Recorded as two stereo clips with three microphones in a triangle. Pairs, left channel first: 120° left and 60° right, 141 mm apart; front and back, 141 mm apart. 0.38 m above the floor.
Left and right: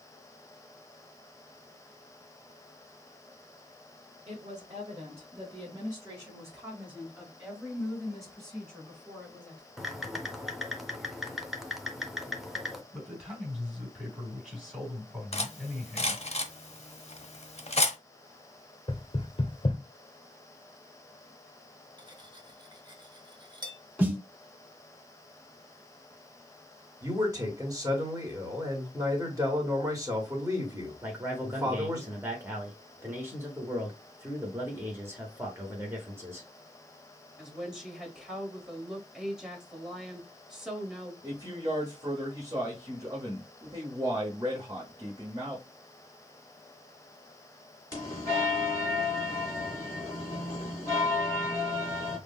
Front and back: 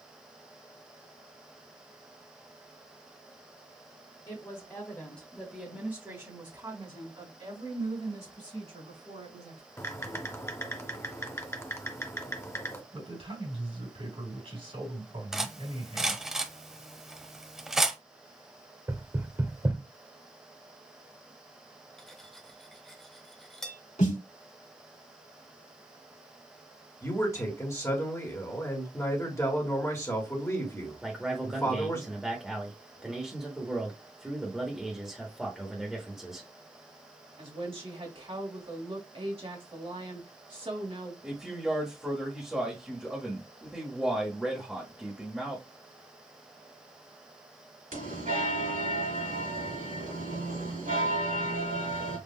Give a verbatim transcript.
It was evident that the administration was cognizant of every move in this procedure before it was executed. But the Times is a paper which is seldom found in any hand. You were taken suddenly ill, and neither Della nor myself would leave you. Like rival gun Father gangs was... in a back alley, the nations of the world, through the bloody ages, have fought over their differences. As when she had cowed with a look Ajax the lion, so now... A few yards further he saw a huge oven, with a wide, red-hot, gaping mouth.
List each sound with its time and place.
4.3 s a woman speaking: 45° right, 1.3 m; by 9.6 s 160° right, 3 m
9.8 s typing on a keyboard: 25° left, 0.6 m
12.9 s a man speaking: 145° right, 2.5 m
15.3 s cutlery clinking: 95° left, 0.6 m
18.9 s knocking: 125° left, 0.6 m
22.0 s cutlery clinking: 85° right, 0.7 m
24.0 s a snare drum: 20° left, 1.4 m
27.0 s a man speaking: 40° right, 1.3 m
31.0 s a man speaking: 100° right, 0.9 m
37.4 s a woman speaking: 145° right, 1.3 m
41.2 s a man speaking: 100° right, 1.1 m
47.9 s a bell: 175° right, 3 m